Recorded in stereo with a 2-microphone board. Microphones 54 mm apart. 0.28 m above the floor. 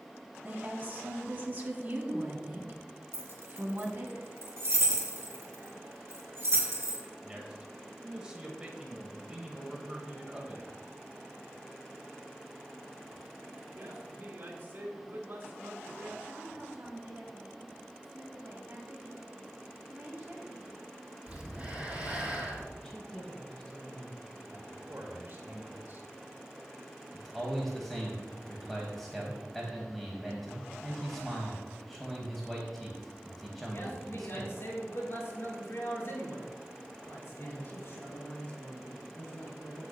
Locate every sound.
0.4 s a woman speaking: 35° right (ahead or behind), 1.6 m
3.1 s keys jangling: 55° right (ahead or behind), 3 m
7.2 s a man speaking: 15° right (ahead or behind), 1.3 m
13.7 s a man speaking: 45° right (ahead or behind), 3 m
16.2 s a woman speaking: 35° right (ahead or behind), 1.7 m
21.3 s breathing: 20° right (ahead or behind), 4 m
22.8 s a man speaking: 15° left (ahead or behind), 2.5 m
24.5 s a man speaking: 45° right (ahead or behind), 3 m
27.1 s a man speaking: 5° left (ahead or behind), 1.6 m
33.7 s a man speaking: 50° left (ahead or behind), 4 m
37.4 s a woman speaking: 40° left (ahead or behind), 3 m